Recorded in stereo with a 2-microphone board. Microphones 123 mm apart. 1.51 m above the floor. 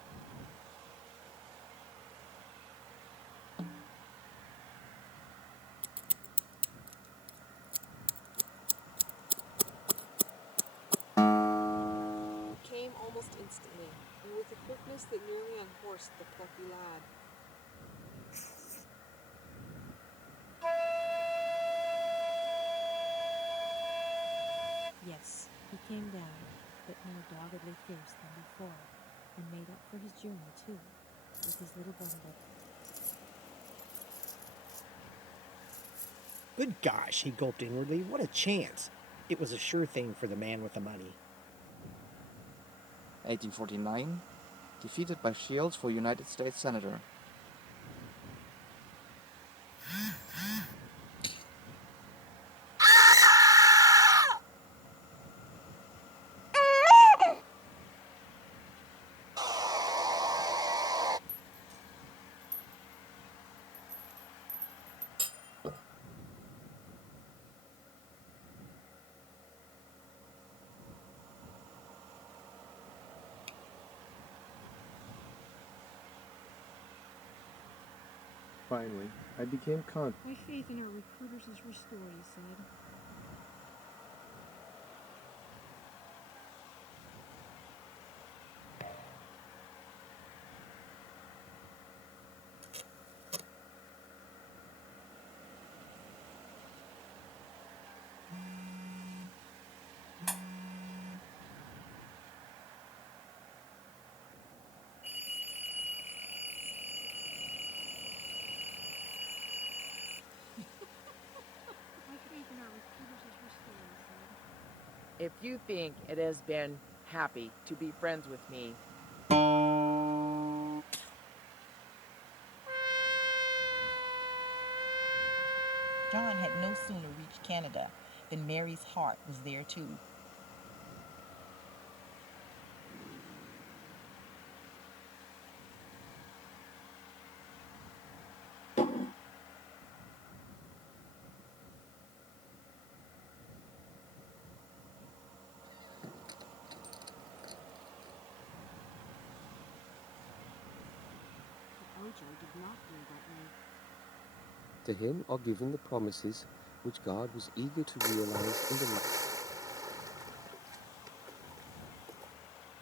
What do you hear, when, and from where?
3.6 s a snare drum: 50° right (ahead or behind)
5.8 s scissors: 50° right (ahead or behind)
11.2 s a guitar: 25° left (ahead or behind)
12.5 s a woman speaking: 55° left (ahead or behind)
18.3 s tearing paper: 65° left (ahead or behind)
20.6 s a flute: centre (ahead or behind)
25.0 s a woman speaking: 60° left (ahead or behind)
31.3 s keys jangling: 30° left (ahead or behind)
36.6 s a man speaking: 80° right
43.2 s a man speaking: 40° right (ahead or behind)
49.7 s a phone buzzing: centre (ahead or behind)
51.2 s a splash: 45° left (ahead or behind)
52.8 s a scream: 30° right (ahead or behind)
56.5 s a baby crying: 5° left (ahead or behind)
59.4 s sawing: 30° right (ahead or behind)
61.3 s a rattle: 75° right (ahead or behind)
65.2 s a clunk: 45° right (ahead or behind)
73.5 s a finger snap: 50° right (ahead or behind)
78.7 s a man speaking: 20° left (ahead or behind)
80.2 s a woman speaking: 75° left (ahead or behind)
88.8 s a thud: 85° left
92.6 s tape being pulled: 60° right (ahead or behind)
98.3 s a phone buzzing: 75° right (ahead or behind)
100.3 s a pop: centre (ahead or behind)
105.0 s a phone ringing: 60° left (ahead or behind)
110.3 s a giggle: 45° right (ahead or behind)
112.1 s a woman speaking: 10° right (ahead or behind)
115.2 s a woman speaking: 10° right (ahead or behind)
119.3 s a guitar: 60° right (ahead or behind)
120.9 s a splash: 15° left (ahead or behind)
122.7 s a trumpet: 35° right (ahead or behind)
126.1 s a woman speaking: 55° right (ahead or behind)
132.8 s breathing: 20° right (ahead or behind)
138.8 s dishes clattering: 75° left (ahead or behind)
145.6 s a squeak: 35° right (ahead or behind)
151.8 s a woman speaking: 60° left (ahead or behind)
154.8 s a man speaking: 35° left (ahead or behind)
158.0 s a splash: 30° right (ahead or behind)